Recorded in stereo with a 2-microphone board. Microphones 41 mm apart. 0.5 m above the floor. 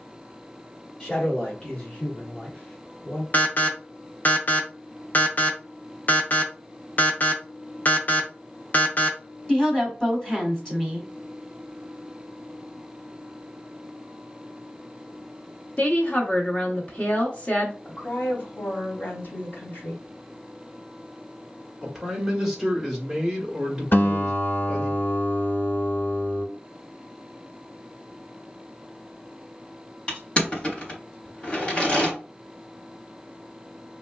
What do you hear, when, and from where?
1.0 s a man speaking: 15° left (ahead or behind), 1.1 m; by 3.2 s 10° left (ahead or behind), 1.6 m
3.3 s an alarm: 45° left (ahead or behind), 0.5 m
9.5 s a woman speaking: 15° left (ahead or behind), 1.0 m
15.8 s a woman speaking: 30° left (ahead or behind), 0.9 m
17.9 s a woman speaking: 60° left (ahead or behind), 1.4 m
21.8 s a man speaking: 10° right (ahead or behind), 1.3 m
23.9 s a guitar: 55° left (ahead or behind), 0.7 m
30.1 s crushing: 30° left (ahead or behind), 1.2 m